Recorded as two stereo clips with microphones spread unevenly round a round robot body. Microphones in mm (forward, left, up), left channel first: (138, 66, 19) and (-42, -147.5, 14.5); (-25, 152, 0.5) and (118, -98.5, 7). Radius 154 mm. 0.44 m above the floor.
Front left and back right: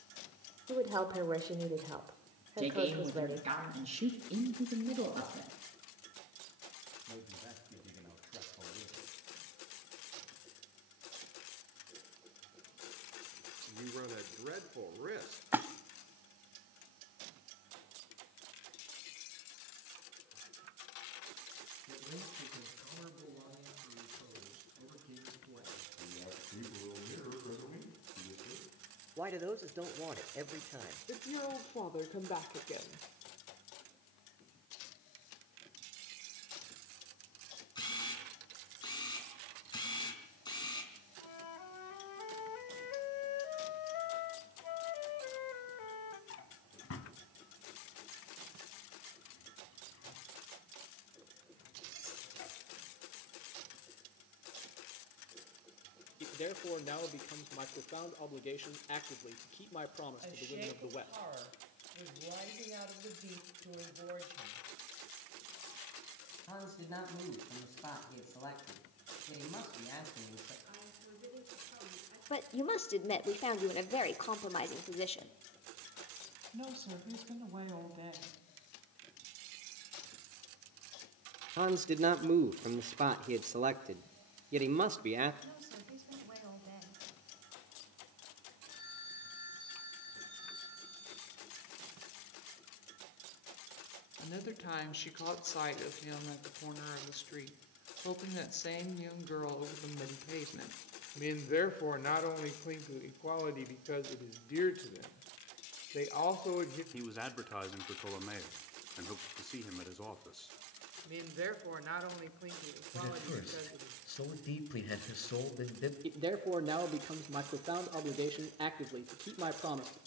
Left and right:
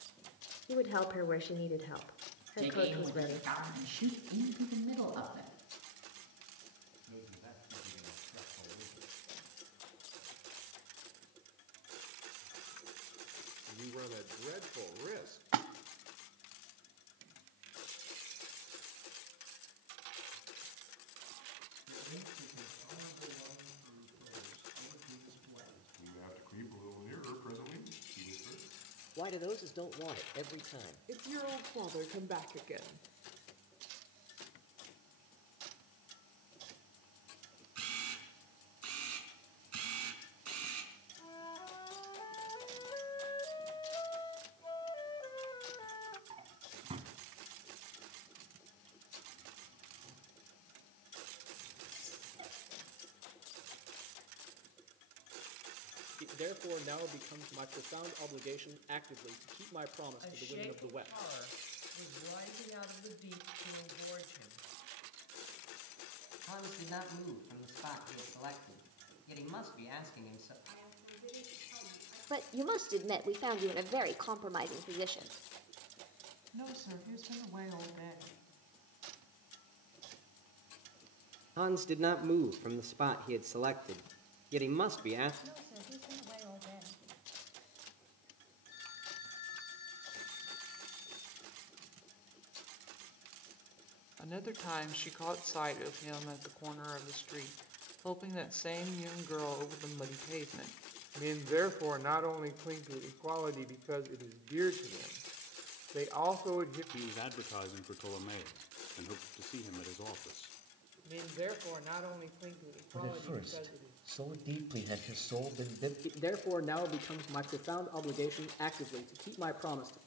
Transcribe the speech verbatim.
He would help her where she needed help. Her Take aim with your gun and shoot into the middle of them. Maybe that's giving them a step forward. You run a dreadful risk. Why do those as don't want it every time? It's your old father come back again. It therefore now becomes my profound obligation actively to keep my promise to the women of the West. A horror was rising out of the deep to engorge him. Hans did not move from the spot he had selected, yet he must be asking himself. I am forbidden to come. But you must admit we found you in a very compromising position. No, sir, he's been away all day. Hans did not move from the spot he had selected, yet he must be asking. Another time she caught sight of him at the corner of the street, helping that same young girl over the muddy pavement. Men therefore not only cling to equality because it is dear to them, they also adhere. He was advertising for Ptolemy and hoped to see him at his office. Men therefore not only cling to equality but at first, because it is. So deeply had his soul been dipped. It therefore now becomes my profound obligation actively to keep my promise.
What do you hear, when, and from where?
0.7 s a woman speaking: 155° left, 1.4 m
2.6 s a man speaking: 65° right, 5 m
7.1 s a man speaking: 55° right, 3.5 m
13.7 s a man speaking: 110° right, 1.0 m
15.5 s a splash: 45° right, 0.9 m
21.9 s a man speaking: 95° right, 4.5 m
26.0 s a man speaking: 120° left, 4 m
29.2 s a man speaking: 160° left, 0.8 m
31.1 s a woman speaking: 10° right, 1.0 m
37.8 s a camera shutter: 25° right, 4 m
41.2 s a flute: 45° left, 0.9 m
46.3 s a drawer: 10° left, 1.7 m
51.9 s cutlery clinking: 175° left, 5 m
56.2 s a man speaking: 5° right, 1.1 m
60.2 s a woman speaking: 170° left, 2.0 m
66.5 s a man speaking: 130° left, 3 m
70.6 s a woman speaking: 70° right, 5 m
72.3 s a woman speaking: straight ahead, 0.9 m
76.5 s a woman speaking: 60° right, 4 m
81.6 s a man speaking: 100° right, 0.8 m
85.4 s a woman speaking: 145° right, 2.5 m
88.7 s a phone ringing: 120° left, 6 m
94.2 s a woman speaking: 40° left, 1.3 m
101.2 s a man speaking: 15° left, 1.2 m
106.9 s a man speaking: 140° left, 0.7 m
111.0 s a man speaking: 125° right, 1.4 m
112.9 s a man speaking: 15° left, 1.7 m
116.0 s a man speaking: 175° right, 0.9 m